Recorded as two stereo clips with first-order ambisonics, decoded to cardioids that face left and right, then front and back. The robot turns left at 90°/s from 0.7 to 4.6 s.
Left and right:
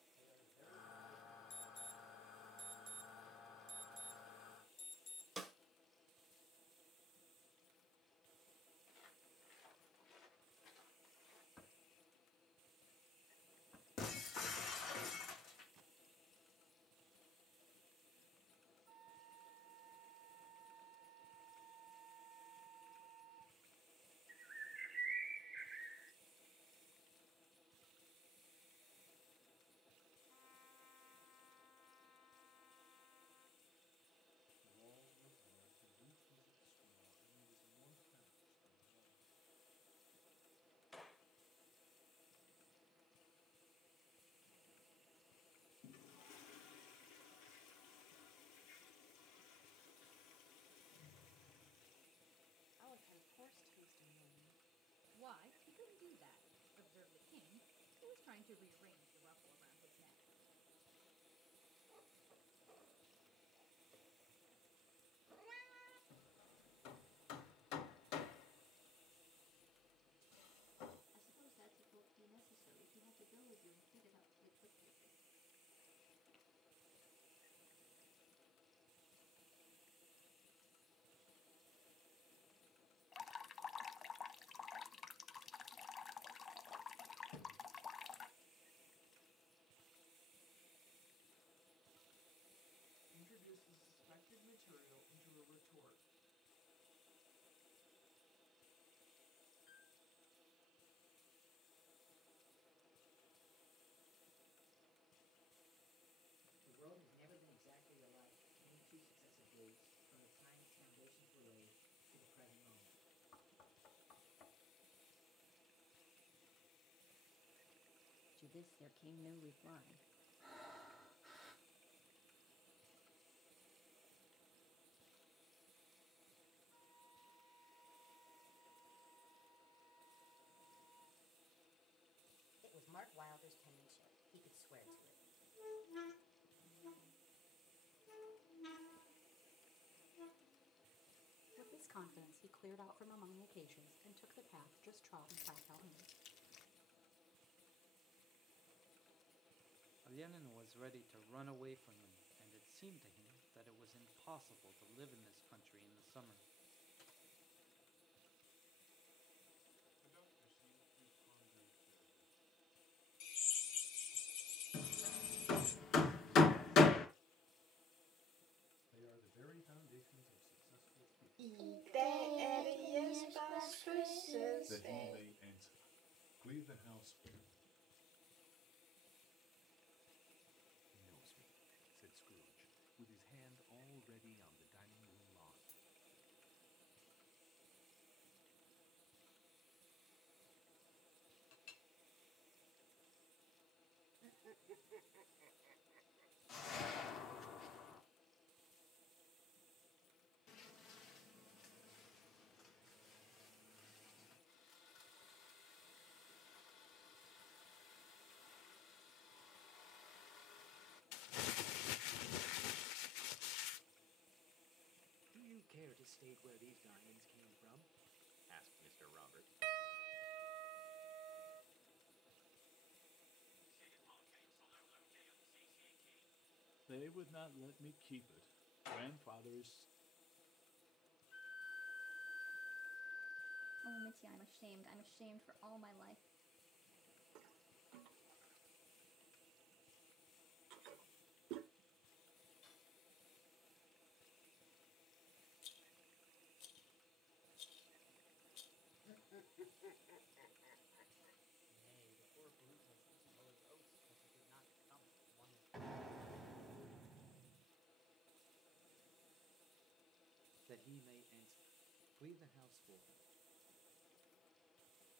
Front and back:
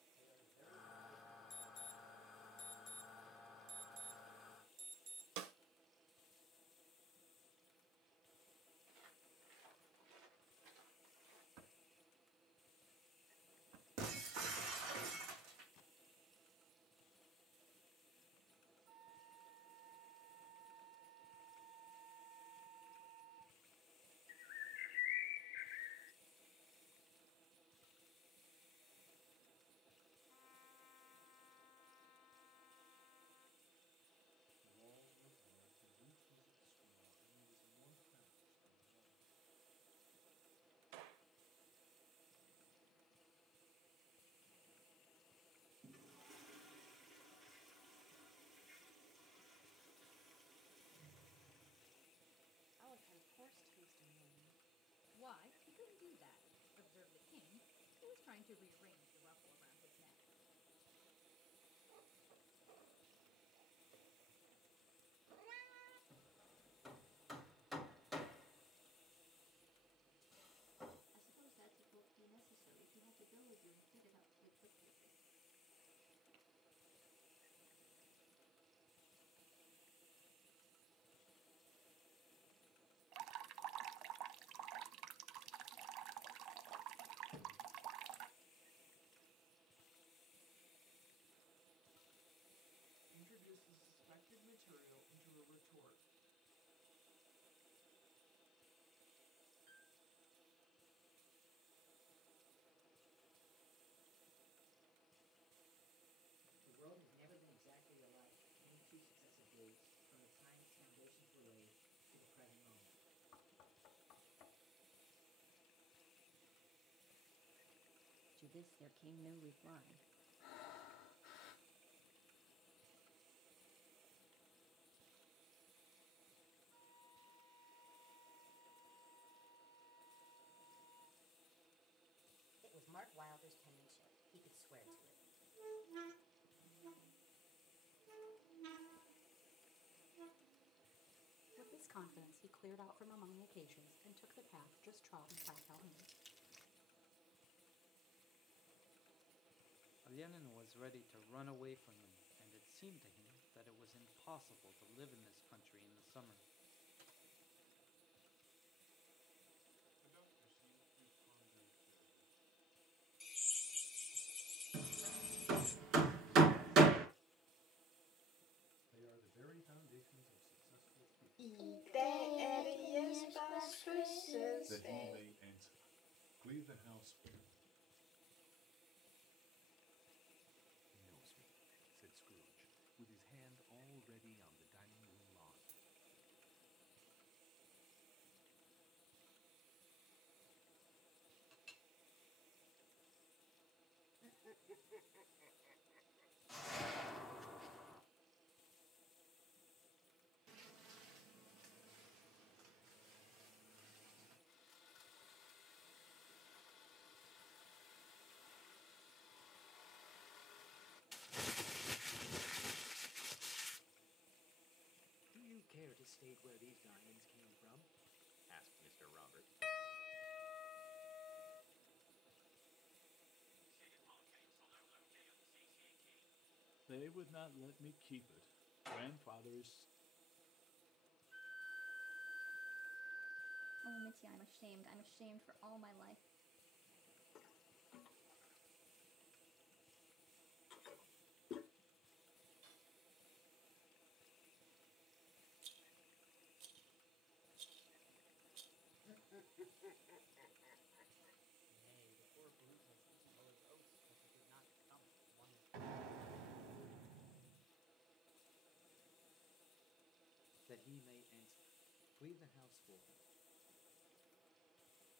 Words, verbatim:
Alec had a coarse taste in moaning. Why, he couldn't do that, observed the king, who was trying to rearrange the ruffle around his neck. I suppose that's supposed to be necessary if you have to go with you and heat it up really quickly. Introduce the suspected material into a retort. The world has never been exactly alike in two successive days from the time its foundations were laid to the present moment. To this there came no reply. It was Mark Wilder's penmanship. He could swear to it. With this confidence, he cleared out from among the acacias and took the path just trodden by Calhoun. Alienин was ready to run away from him, and it seemed to him that it was impossible to live in this country in the summer. Very foundations of successful speech. That he may enter. Clear the house. He knows me, said Scrooge, with his hand already on the dining room lock. Care to state where these diamonds came from? Asked Mister Robert. They would not let me keep it. Grandfather's... Oh, Mitty, I'm ashamed. I'm ashamed for all my life. That he may enter. Plead the house for him.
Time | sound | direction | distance
0.2 | a man speaking | 150° left | 4 m
1.5 | an alarm | 65° left | 7.5 m
5.4 | a snare drum | 175° right | 1.2 m
8.9 | footsteps | 135° left | 5 m
11.6 | a drawer | 165° left | 1.7 m
14.0 | breaking glass | 145° left | 4.5 m
15.8 | a gunshot | 30° right | 1.4 m
18.9 | a flute | 130° right | 0.7 m
24.3 | a bird | 15° right | 0.7 m
30.3 | a trumpet | 40° left | 2 m
34.6 | a man speaking | 135° left | 2.5 m
40.9 | a gunshot | 175° left | 0.5 m
45.8 | a toilet flushing | 105° left | 2.0 m
52.8 | a woman speaking | 115° left | 1.0 m
55.1 | a woman speaking | 60° right | 1.1 m
61.9 | a cat meowing | 170° right | 1.1 m
66.1 | hammering | 95° left | 2 m
71.1 | a woman speaking | 135° left | 5 m
76.3 | tapping | 175° left | 3.5 m
83.1 | dripping | 155° left | 0.5 m
87.3 | a thud | 110° left | 3 m
93.1 | a woman speaking | 160° left | 5 m
99.7 | a piano | 165° left | 3 m
106.7 | a man speaking | 150° left | 6 m
113.3 | knocking | 40° left | 2 m
118.4 | a woman speaking | 140° left | 0.7 m
120.4 | breathing | straight ahead | 1.3 m
126.7 | a flute | 150° left | 6 m
132.6 | a woman speaking | 110° left | 2 m
134.9 | a squeak | 165° left | 1.4 m
141.6 | a woman speaking | 50° left | 1.4 m
145.3 | keys jangling | 95° left | 0.5 m
150.1 | a man speaking | 30° right | 0.7 m
157.0 | typing on a keyboard | 155° left | 8 m
160.0 | a man speaking | 135° left | 5 m
163.2 | a drill | 80° left | 1.7 m
164.7 | hammering | 135° left | 3 m
168.9 | a man speaking | 115° left | 3.5 m
171.4 | singing | 50° right | 0.7 m
174.7 | a man speaking | 150° left | 3.5 m
177.2 | a thud | 170° left | 2.5 m
180.9 | a man speaking | 105° left | 0.6 m
185.7 | a dropped coin | 170° left | 1.8 m
191.5 | a clink | 100° left | 1.3 m
194.2 | laughter | 95° right | 1.0 m
196.5 | a whoosh | 95° left | 1.5 m
200.5 | footsteps | 135° left | 3 m
204.5 | sawing | 55° left | 2.5 m
211.1 | crumpling | 85° left | 0.5 m
215.3 | a man speaking | 55° right | 1.0 m
219.6 | a piano | 70° right | 0.6 m
223.7 | whispering | 150° left | 1.3 m
226.9 | a man speaking | 40° left | 0.9 m
228.8 | a gunshot | 100° left | 2.5 m
231.3 | a flute | 110° left | 1.2 m
233.8 | a woman speaking | 165° right | 1.1 m
237.3 | a toilet flushing | 55° right | 0.6 m
242.6 | cutlery clinking | 155° left | 7.5 m
245.6 | a rattle | 135° left | 0.9 m
249.1 | laughter | 65° left | 1.8 m
251.7 | a man speaking | 170° left | 2 m
255.7 | an explosion | 175° right | 2 m
260.7 | a man speaking | 50° right | 0.9 m